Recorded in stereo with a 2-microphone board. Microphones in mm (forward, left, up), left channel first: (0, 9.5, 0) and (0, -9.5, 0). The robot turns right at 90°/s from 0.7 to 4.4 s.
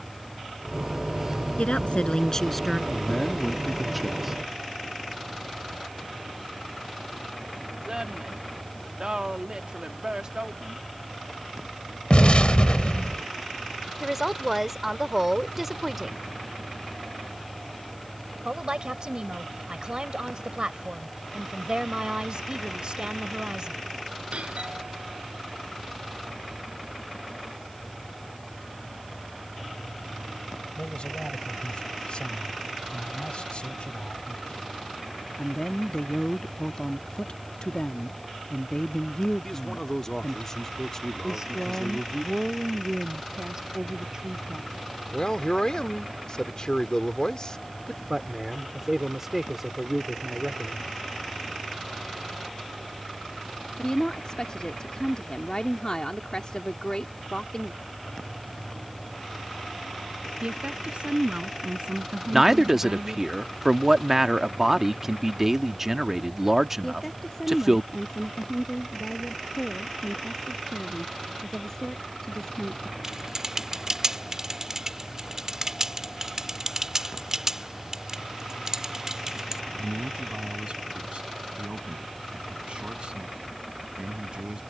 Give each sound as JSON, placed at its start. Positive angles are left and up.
{"t": 1.6, "sound": "a woman speaking", "azimuth_deg": 85}
{"t": 2.9, "sound": "a man speaking", "azimuth_deg": 90}
{"t": 7.9, "sound": "a woman speaking", "side_deg": -45}
{"t": 12.1, "sound": "an explosion", "side_deg": 70}
{"t": 14.0, "sound": "a woman speaking", "side_deg": -20}
{"t": 18.4, "sound": "a woman speaking", "side_deg": -45}
{"t": 24.2, "sound": "a doorbell", "side_deg": -75}
{"t": 30.8, "sound": "a man speaking", "side_deg": 65}
{"t": 35.4, "sound": "a woman speaking", "side_deg": 45}
{"t": 39.4, "sound": "a man speaking", "side_deg": 20}
{"t": 41.2, "sound": "a woman speaking", "side_deg": -25}
{"t": 45.1, "sound": "a man speaking", "side_deg": 40}
{"t": 48.1, "sound": "a man speaking", "side_deg": -20}
{"t": 53.8, "sound": "a woman speaking", "side_deg": 45}
{"t": 60.4, "sound": "a woman speaking", "side_deg": -65}
{"t": 62.3, "sound": "a man speaking", "side_deg": -20}
{"t": 66.8, "sound": "a woman speaking", "side_deg": 20}
{"t": 73.0, "sound": "typing on a keyboard", "side_deg": -25}
{"t": 79.8, "sound": "a man speaking", "side_deg": -60}